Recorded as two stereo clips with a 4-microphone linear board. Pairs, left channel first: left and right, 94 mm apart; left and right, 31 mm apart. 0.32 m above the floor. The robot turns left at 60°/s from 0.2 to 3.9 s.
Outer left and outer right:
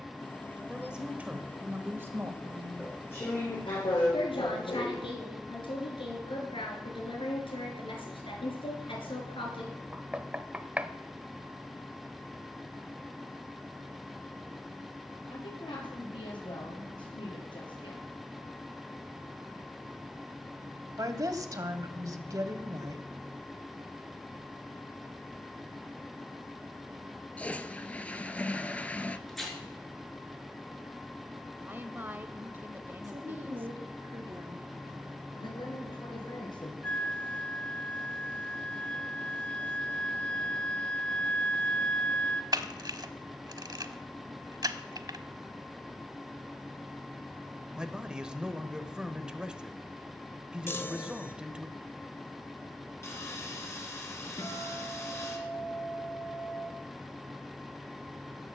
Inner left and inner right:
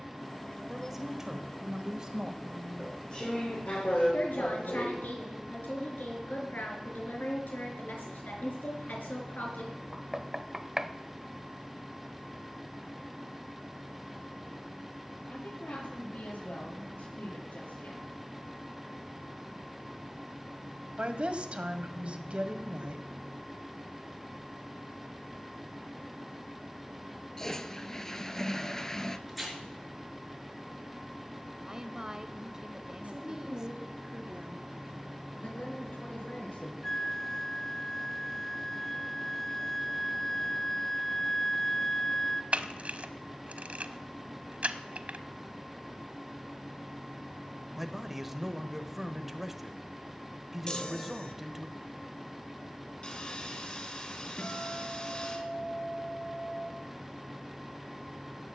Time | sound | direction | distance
0.7 | a woman speaking | 5° right (ahead or behind) | 1.5 m
2.4 | chewing | 165° right | 8.5 m
4.1 | a woman speaking | 75° left (ahead or behind) | 5.5 m
9.9 | knocking | 15° right (ahead or behind) | 0.7 m
15.3 | a woman speaking | 60° left (ahead or behind) | 7.5 m
21.0 | a woman speaking | 45° right (ahead or behind) | 1.5 m
27.4 | a toilet flushing | 15° left (ahead or behind) | 0.8 m
29.3 | tearing paper | centre (ahead or behind) | 5 m
31.6 | a woman speaking | 25° right (ahead or behind) | 1.1 m
33.0 | a woman speaking | 40° right (ahead or behind) | 3.5 m
35.3 | a man speaking | 55° left (ahead or behind) | 5 m
36.8 | a flute | 15° left (ahead or behind) | 1.3 m
42.5 | a camera shutter | 45° right (ahead or behind) | 0.8 m
47.7 | a man speaking | 10° right (ahead or behind) | 0.9 m
50.7 | a chime | 25° left (ahead or behind) | 1.0 m
53.0 | sawing | 30° left (ahead or behind) | 3.5 m
54.4 | a guitar | 45° left (ahead or behind) | 4 m